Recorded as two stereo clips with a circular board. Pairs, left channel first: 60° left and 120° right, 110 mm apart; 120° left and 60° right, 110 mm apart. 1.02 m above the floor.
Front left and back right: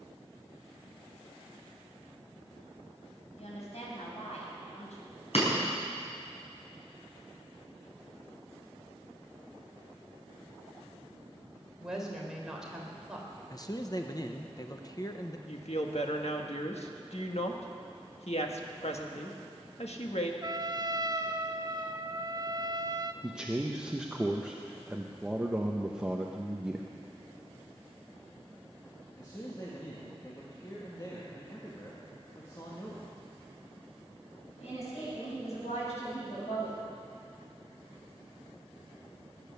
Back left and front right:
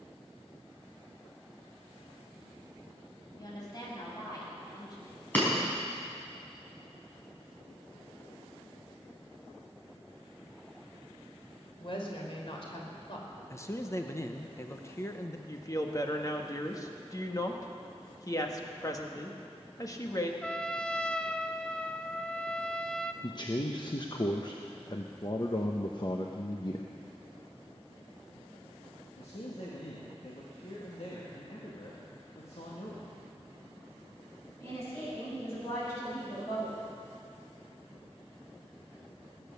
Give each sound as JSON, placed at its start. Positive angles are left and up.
{"t": 3.4, "sound": "a woman speaking", "azimuth_deg": 65, "distance_m": 5.5}
{"t": 5.3, "sound": "breaking glass", "azimuth_deg": 45, "distance_m": 5.0}
{"t": 11.8, "sound": "a woman speaking", "azimuth_deg": 155, "distance_m": 3.5}
{"t": 13.5, "sound": "a man speaking", "azimuth_deg": 75, "distance_m": 0.8}
{"t": 15.5, "sound": "a woman speaking", "azimuth_deg": 65, "distance_m": 1.5}
{"t": 20.4, "sound": "a trumpet", "azimuth_deg": -160, "distance_m": 0.7}
{"t": 23.2, "sound": "a man speaking", "azimuth_deg": 160, "distance_m": 0.9}
{"t": 29.2, "sound": "a man speaking", "azimuth_deg": 110, "distance_m": 2.0}
{"t": 34.6, "sound": "a woman speaking", "azimuth_deg": 60, "distance_m": 7.5}